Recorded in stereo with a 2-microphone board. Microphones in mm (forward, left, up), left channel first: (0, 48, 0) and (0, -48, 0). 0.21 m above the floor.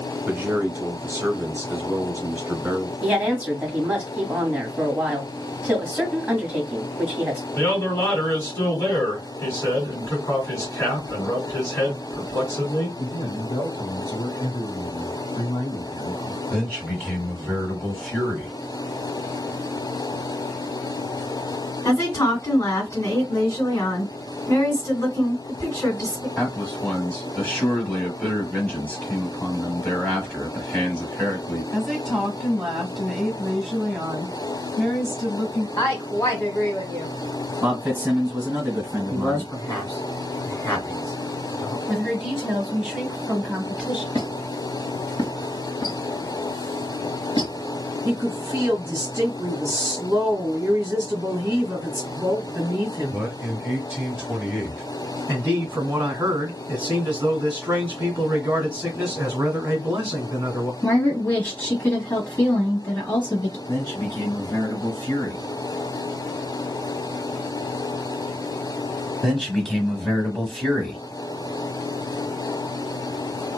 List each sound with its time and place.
0.3 s a man speaking: 20° right (ahead or behind), 1.5 m
3.0 s a woman speaking: 10° right (ahead or behind), 1.5 m
7.5 s a man speaking: 25° left (ahead or behind), 1.8 m
13.0 s a man speaking: 40° left (ahead or behind), 1.6 m
16.5 s a man speaking: 10° left (ahead or behind), 1.9 m
21.9 s a woman speaking: 35° left (ahead or behind), 2 m
26.4 s a man speaking: 20° left (ahead or behind), 1.0 m
31.7 s a woman speaking: centre (ahead or behind), 1.0 m
35.8 s a woman speaking: 35° left (ahead or behind), 1.4 m
37.6 s a man speaking: 20° right (ahead or behind), 1.6 m
39.1 s a man speaking: 25° left (ahead or behind), 1.4 m
41.9 s a woman speaking: 10° right (ahead or behind), 1.1 m
44.1 s a squeak: 45° left (ahead or behind), 1.6 m
48.0 s a woman speaking: 25° right (ahead or behind), 1.4 m
53.1 s a man speaking: 15° right (ahead or behind), 1.0 m
55.3 s a man speaking: 15° right (ahead or behind), 1.1 m
60.8 s a woman speaking: 15° left (ahead or behind), 1.1 m
63.7 s a man speaking: 35° left (ahead or behind), 1.8 m
69.2 s a man speaking: 5° left (ahead or behind), 0.9 m